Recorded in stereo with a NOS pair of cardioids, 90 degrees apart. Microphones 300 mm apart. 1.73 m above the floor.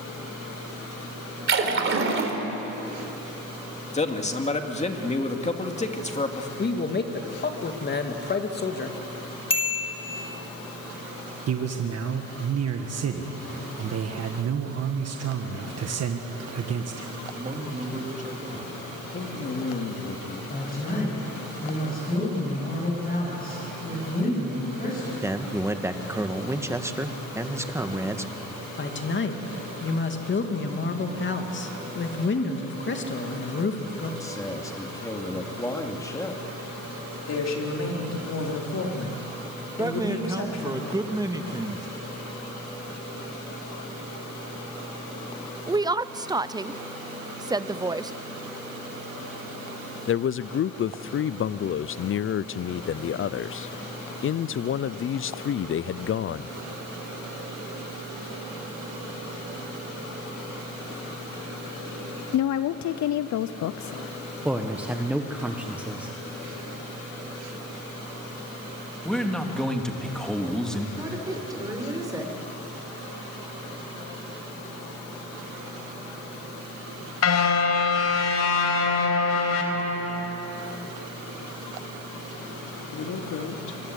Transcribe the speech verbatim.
Suddenly, somebody presented me with a couple of tickets for a... We will make the Clockwork Man a private soldier. He was now near the city, and they had no army strong enough to send against him. Then he went back to Colonel Winchester and his comrades. By tonight, you must build me a marble palace with windows of crystal and a roof of gold. Says he came in a flying ship. There she remained over forward. That may account for a good many things. We are starting, said the voice. There was a group of three bungalows nearer to me than the others. Into one of these three they had gone. No, I won't take any of those books. Foreigners have no consciences. We're not going to pick holes in... What a Victorian music.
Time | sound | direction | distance
1.5 | a splash | 40° right | 3.5 m
3.9 | a man speaking | 20° left | 2.5 m
6.6 | a man speaking | 30° left | 2.5 m
9.5 | a bicycle bell | 20° left | 5 m
11.5 | a man speaking | 50° right | 1.7 m
17.4 | a man speaking | 25° right | 3.5 m
19.1 | a man speaking | 40° left | 2.5 m
20.5 | a woman speaking | 30° left | 9 m
25.2 | a man speaking | 10° right | 1.7 m
28.8 | a woman speaking | 35° left | 2.5 m
34.2 | a man speaking | 10° left | 2.5 m
37.3 | a woman speaking | 55° left | 4.5 m
39.8 | a man speaking | 10° right | 2.0 m
45.7 | a woman speaking | 15° right | 0.7 m
50.1 | a man speaking | 40° left | 0.6 m
62.3 | a woman speaking | 60° left | 0.7 m
64.5 | a woman speaking | 5° right | 1.5 m
69.0 | a man speaking | straight ahead | 3 m
71.0 | a woman speaking | 10° right | 5 m
77.2 | a car horn | 55° left | 4 m
82.9 | a woman speaking | 70° left | 3 m